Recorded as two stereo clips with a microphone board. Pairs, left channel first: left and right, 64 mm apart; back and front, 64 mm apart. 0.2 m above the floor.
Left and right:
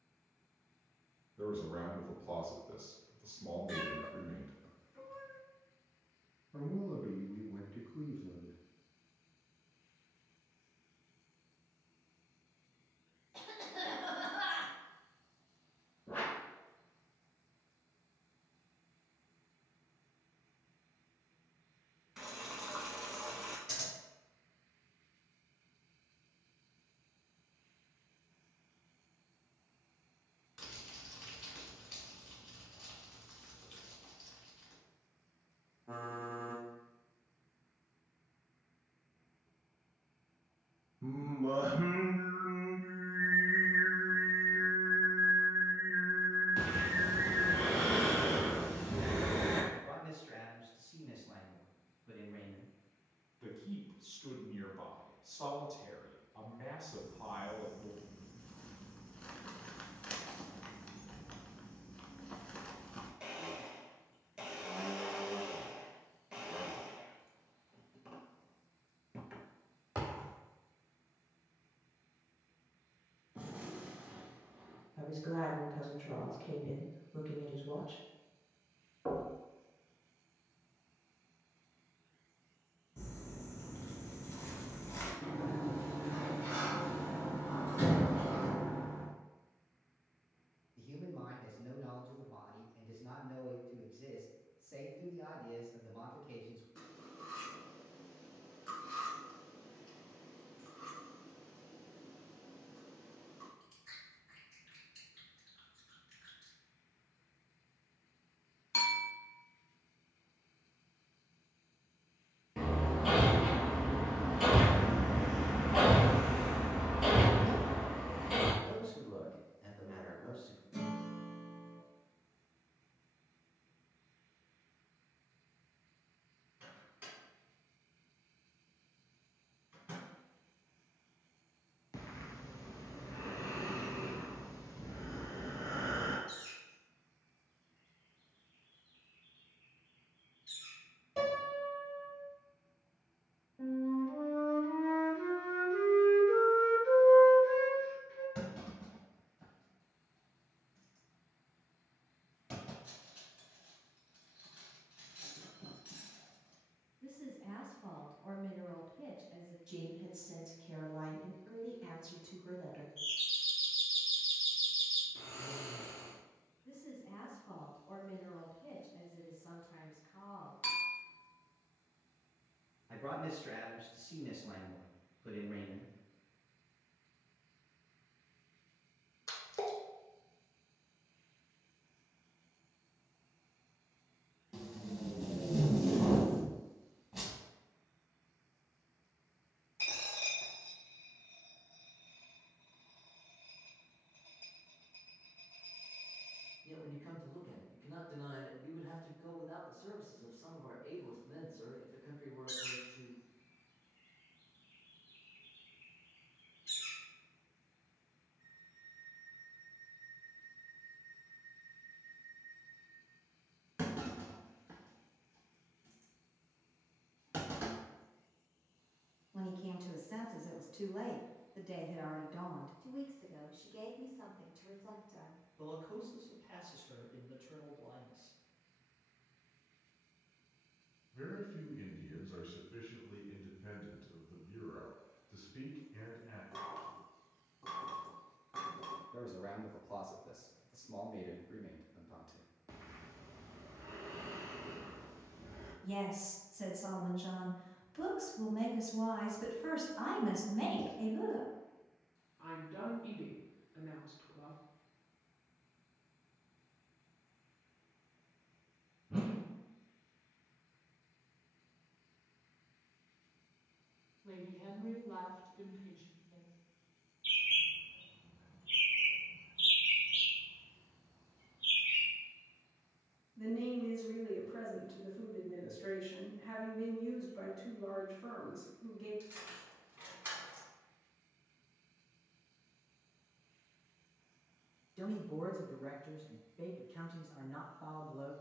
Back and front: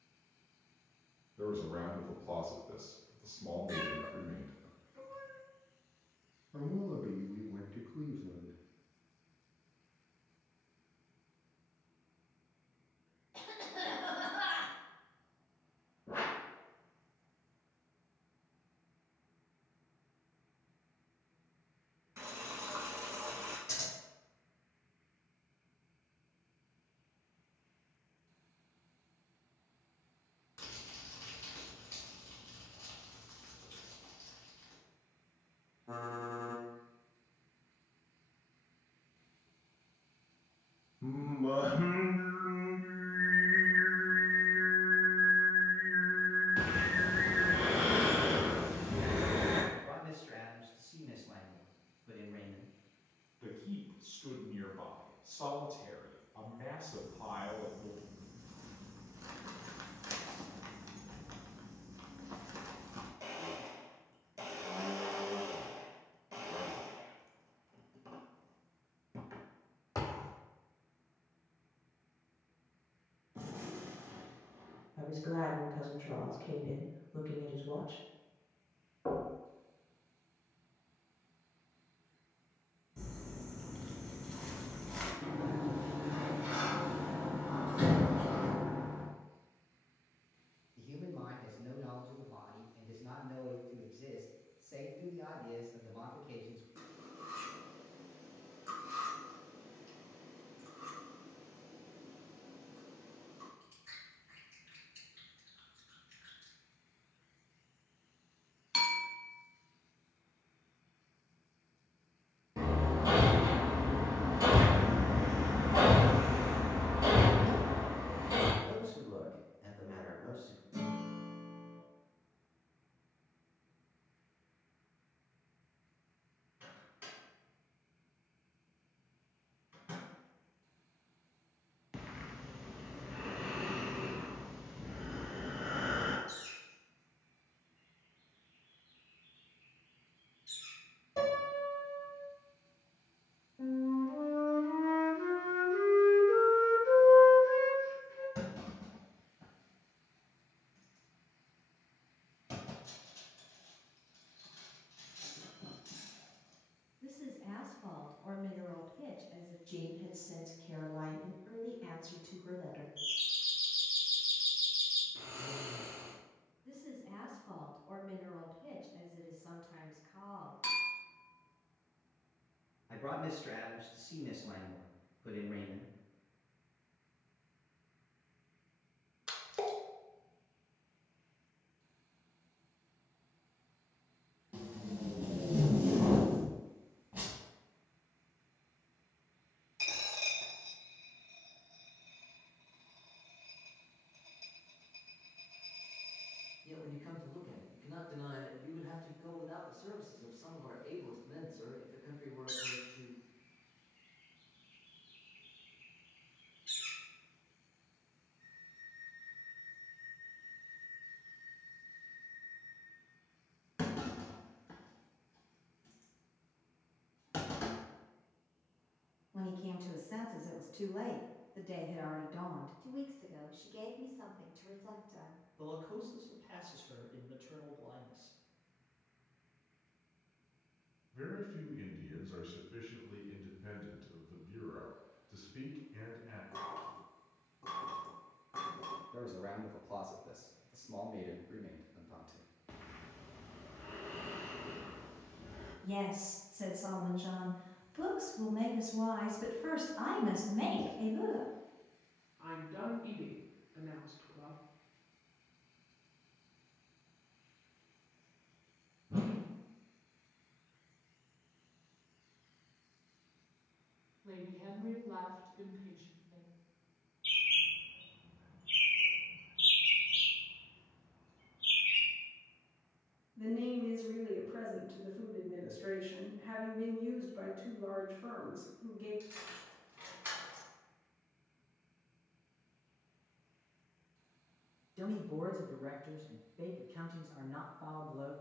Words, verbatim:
There was a round of applause at this, but the small maiden remained. From Willoughby we went to Cleveland. Want Mister Adams to see Miss Langmore, put in Raymond. The keep stood nearby, solitary, a massive pile of wood. I was glad when Cousin Charles came in, looking at his watch. The human mind has no knowledge of the body and does not know it to exist, save through the ideas of the modifications. Those who look at the matter most super- This is asphalt or mineral pitch, as if Jane had sent Caroline in early answer to her letter. This is asphalt or mineral pitch, as it is sometimes called. I brought Mister Adams to see Miss Langmore, put in Raymond. Yet when you come to look at it, you cannot deny that we would have to go without the services of some of our ablest men, sir, if the country were opposed to... When he came to his senses, it was too late. The day had already dawned. Two weeks ago, she gave me something to reflect on. The Lacosta surpasses her in maternal blindness. Very few Indians are sufficiently independent of the Bureau to speak and act. There was a round of applause at this, but the small maiden remained undaunted. Yes, said Solomon John. Books will make us wise, but first I must make a book. I'm done eating, announced Club. Lady Henry laughed impatiently. The name is really a present to the Food Administration, having been used by two large firms who gave... Dummy boards of directors and fake accountings are not foul below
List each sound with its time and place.
1.4 s a man speaking: 35° right, 1.4 m
3.7 s a cat meowing: 5° right, 1.0 m
6.5 s a man speaking: 90° left, 1.7 m
13.3 s a cough: 160° right, 1.1 m
16.1 s a whoosh: 145° left, 0.9 m
22.2 s boiling: 5° right, 0.7 m
23.7 s scissors: straight behind, 1.3 m
30.6 s crumpling: 175° right, 1.4 m
35.9 s typing on a keyboard: 30° right, 0.9 m
41.0 s singing: 125° right, 0.5 m
46.6 s breathing: 10° left, 1.3 m
49.7 s a man speaking: 25° right, 1.9 m
53.4 s a man speaking: straight behind, 1.0 m
56.9 s crumpling: 20° left, 0.5 m
63.2 s a blender: 15° right, 0.6 m
70.0 s a thud: 160° right, 1.2 m
73.3 s a gunshot: 30° right, 0.5 m
75.0 s a woman speaking: straight behind, 1.6 m
79.0 s knocking: 155° left, 1.1 m
83.0 s crumpling: 100° left, 0.9 m
85.2 s a sliding door: 50° left, 1.9 m
90.8 s a man speaking: 50° right, 1.3 m
96.8 s cutlery clinking: 10° left, 1.5 m
103.6 s chewing: straight ahead, 1.9 m
108.7 s a bell: 80° left, 1.0 m
112.6 s hammering: 5° right, 0.9 m
118.6 s a man speaking: 155° left, 1.5 m
120.7 s a guitar: 5° right, 1.2 m
126.6 s a microwave: 40° right, 1.3 m
131.9 s breathing: 80° left, 0.9 m
136.3 s a bird: 20° left, 1.3 m
141.2 s a piano: straight behind, 1.3 m
143.6 s a flute: 165° left, 0.9 m
148.3 s a clunk: 15° left, 1.8 m
152.8 s cutlery clinking: 155° right, 1.2 m
157.0 s a woman speaking: 130° right, 1.1 m
159.7 s a woman speaking: 145° right, 1.2 m
163.0 s a doorbell: 20° left, 1.8 m
165.2 s snoring: 45° left, 0.6 m
166.7 s a woman speaking: 105° left, 1.2 m
170.6 s a bell: 145° left, 0.8 m
172.9 s a man speaking: 155° right, 1.4 m
179.3 s a splash: 75° left, 0.7 m
184.5 s tape being pulled: 10° right, 0.6 m
189.8 s a dropped coin: 35° left, 0.7 m
196.6 s a man speaking: 95° right, 1.4 m
202.5 s a bird: 120° left, 0.9 m
208.4 s a flute: 130° right, 1.0 m
213.8 s a clunk: 135° right, 0.8 m
219.3 s a woman speaking: 160° right, 1.3 m
222.8 s a woman speaking: 35° right, 1.4 m
225.6 s a man speaking: 35° right, 1.4 m
231.1 s a man speaking: 85° left, 1.2 m
236.5 s knocking: 170° left, 1.3 m
239.1 s a man speaking: 10° right, 1.5 m
242.7 s breathing: 115° right, 1.0 m
245.8 s a woman speaking: 10° right, 1.0 m
250.8 s writing: 175° left, 1.8 m
252.4 s a woman speaking: 15° left, 1.9 m
259.1 s a whoosh: 10° right, 0.6 m
264.2 s a woman speaking: 15° left, 1.5 m
267.2 s a bird: 130° right, 1.4 m
273.4 s a woman speaking: 5° left, 1.5 m
279.2 s keys jangling: 40° right, 1.0 m
285.0 s a man speaking: 10° left, 1.8 m